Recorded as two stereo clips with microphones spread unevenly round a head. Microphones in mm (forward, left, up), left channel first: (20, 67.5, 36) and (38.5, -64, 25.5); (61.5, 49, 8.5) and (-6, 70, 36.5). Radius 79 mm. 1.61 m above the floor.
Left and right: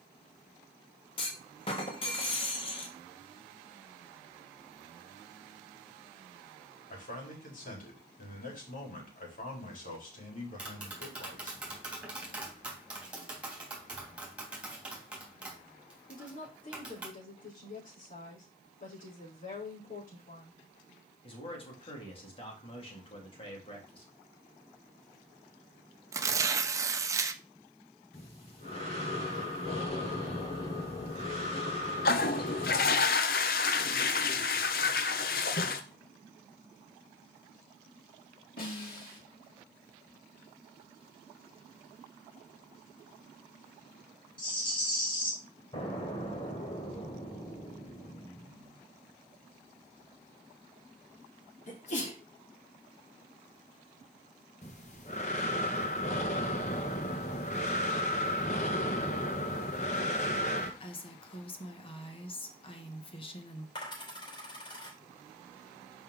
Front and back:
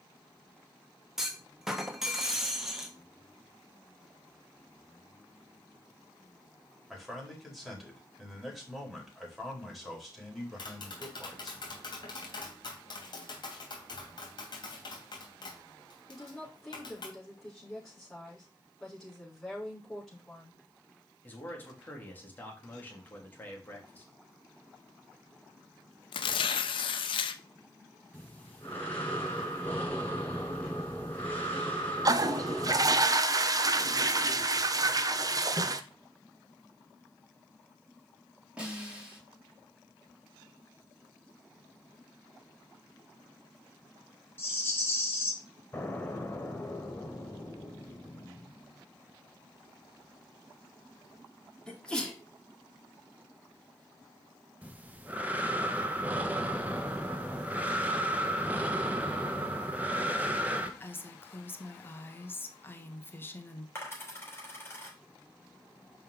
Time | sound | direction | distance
1.2 | a clunk | 120° left | 1.1 m
6.9 | a man speaking | 75° left | 4.5 m
10.6 | tapping | straight ahead | 3 m
16.1 | a woman speaking | 65° left | 4 m
21.2 | a man speaking | 50° left | 3.5 m
26.1 | tearing paper | 15° right | 0.8 m
28.1 | breathing | 55° left | 4 m
32.0 | a toilet flushing | 130° left | 0.7 m
38.6 | a snare drum | 90° left | 3.5 m
44.4 | a rattle | 45° left | 4.5 m
45.7 | an explosion | 60° left | 1.9 m
51.7 | a sneeze | 65° left | 3 m
54.6 | breathing | 125° left | 1.0 m
60.8 | a woman speaking | 50° left | 1.6 m
63.8 | a dropped coin | 45° left | 4.5 m